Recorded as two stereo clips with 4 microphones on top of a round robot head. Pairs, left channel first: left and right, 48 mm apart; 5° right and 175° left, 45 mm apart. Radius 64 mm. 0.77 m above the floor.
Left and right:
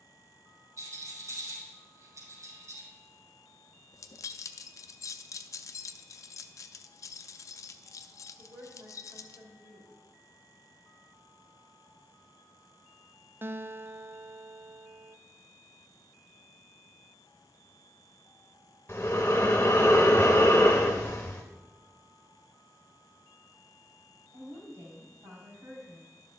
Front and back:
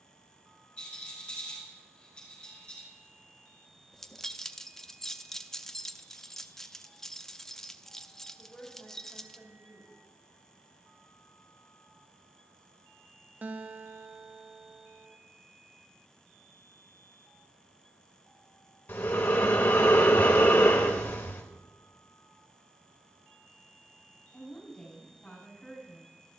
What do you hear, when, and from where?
0.8 s a rattle: 75° right, 4.5 m
3.9 s keys jangling: 75° left, 0.6 m
8.4 s a woman speaking: 105° right, 4.5 m
13.4 s a guitar: 135° right, 0.7 m
18.9 s breathing: 30° left, 0.6 m
24.3 s a woman speaking: 75° right, 4.5 m